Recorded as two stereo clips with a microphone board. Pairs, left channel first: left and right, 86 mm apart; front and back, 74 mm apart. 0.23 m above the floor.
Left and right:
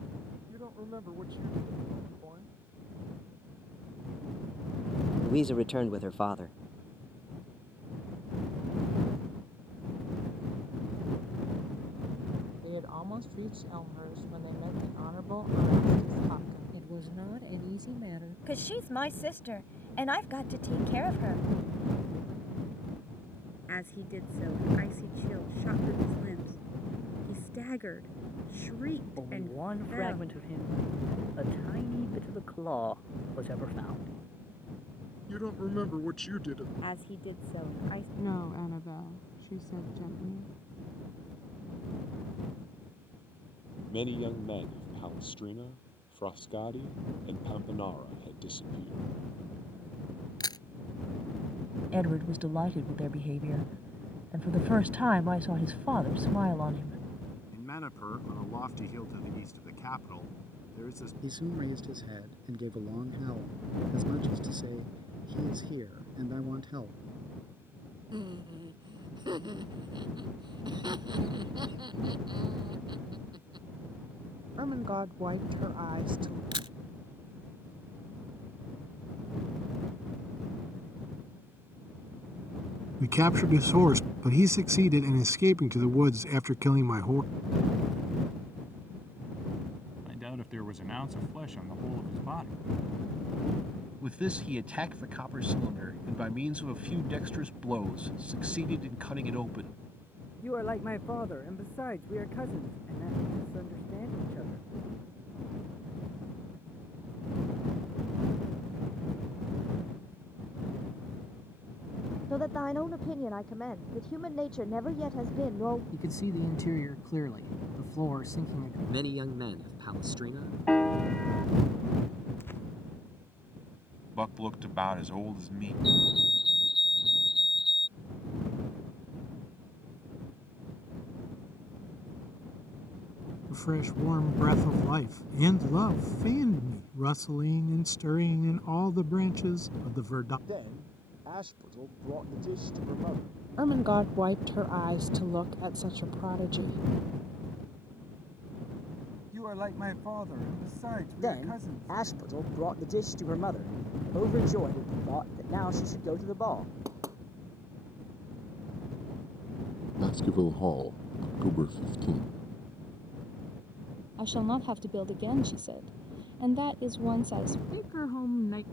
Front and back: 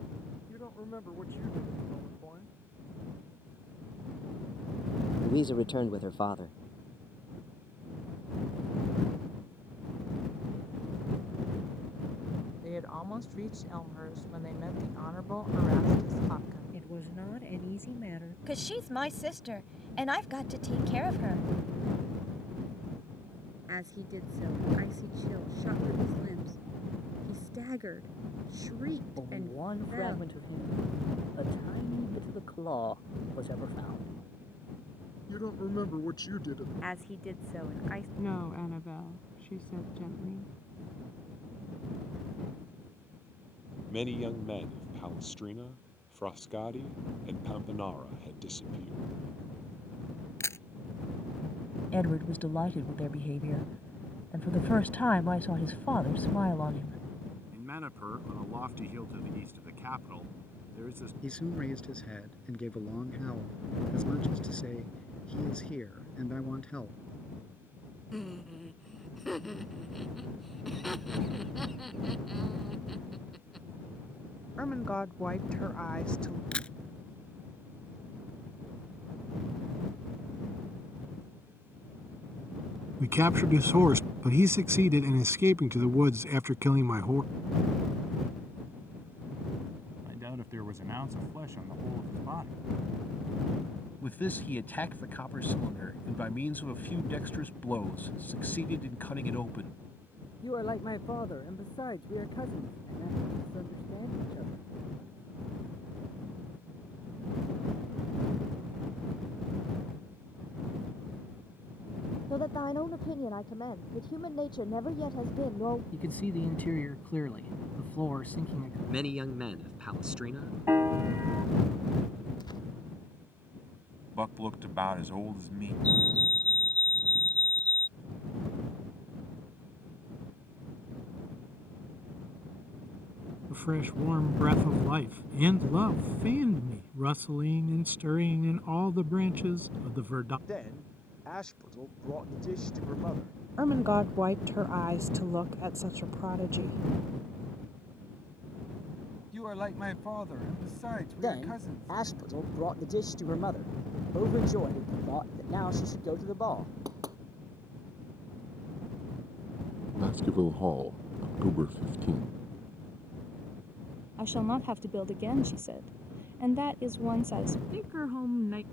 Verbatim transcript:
You don't remember what you did at the moment, boy? Louisa returned with her father. They had almost reached Elmhurst when they met the Honorable Erastus Hopkins. It was not an easy matter. Because she's my sister, and I've got to take care of her. As he did so, an icy chill shot through his limbs. He staggered, shrieked, Only and one fell. fragment of him, a tiny bit of a claw, was ever found. You don't remember what you did at the... As he did so, an icy... No, Annabelle, she said gently. Many young men of Palestrina, Frascati, and Pampinara had disappeared. Edward was delighted with their behavior, and for the first time I saw his father smile on him. In Manipur, on a lofty hill to the east of the capital, there is this... He soon raised his head and gave a long howl, as much as to say, he is here, and I want help. Ermengarde wiped her eyes to... We captured his horse, but he succeeded in escaping to the woods after killing my horse. I doubt if there was an ounce of flesh on the whole of his body. With this, he attacked the copper cylinder, and by means of a few dexterous blows, succeeded in cutting it open. You are like my father, and besides, we are cousins, and that makes us understand each other. So that thine own opinion I commend, that human nature never yet has been, nor... You can see the interior clearly, the floor sinking... Many young men of Palestrina... Buck looked about as old as me. A fresh, warm breath of life and love fanned me, rustling and stirring in all the branches of the verdant. Then, Ashbrittle brought the dish to her mother. Ermengarde wiped her eyes to look at such a prodigy. You are like my father, and besides, we then, are cousins. Ashbrittle brought the dish to her mother, overjoyed at the thought that now she should go to the ball. Baskerville Hall, October fifteenth. I shall not have to build again, she said. And that is one satisfaction. Take her home night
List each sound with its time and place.
0.5 s a woman speaking: 50° right; by 2.6 s 60° right
5.2 s a man speaking: 5° left
12.6 s a woman speaking: 90° right
16.7 s a woman speaking: 55° right
18.5 s a woman speaking: 100° left
23.7 s a woman speaking: 150° left
29.2 s a man speaking: 15° left
35.3 s a woman speaking: 5° left
36.8 s a woman speaking: 90° left
38.2 s a woman speaking: 70° left
43.9 s a man speaking: 90° left
50.4 s a camera shutter: 50° left
51.9 s a woman speaking: 40° right
57.5 s a man speaking: 130° left
61.2 s a man speaking: 75° right
68.1 s laughter: 90° right
74.6 s a woman speaking: 75° right
76.5 s a camera shutter: 75° right
83.0 s a man speaking: 135° right
90.0 s a man speaking: 175° right
94.0 s a man speaking: 30° right
100.4 s a man speaking: 20° left
112.3 s a woman speaking: 5° left
115.9 s a man speaking: 60° left
118.9 s a man speaking: 100° right
120.7 s a piano: 165° left
122.4 s tearing paper: 25° left
124.2 s a man speaking: 155° right
125.8 s a fire alarm: 70° left
133.5 s a man speaking: 125° left
140.5 s a man speaking: 80° right
143.6 s a woman speaking: 130° right
149.3 s a man speaking: 80° right
151.2 s a man speaking: 35° left
156.8 s knocking: 145° right
160.0 s a man speaking: 115° left
164.2 s a woman speaking: 120° right
167.7 s a woman speaking: 125° left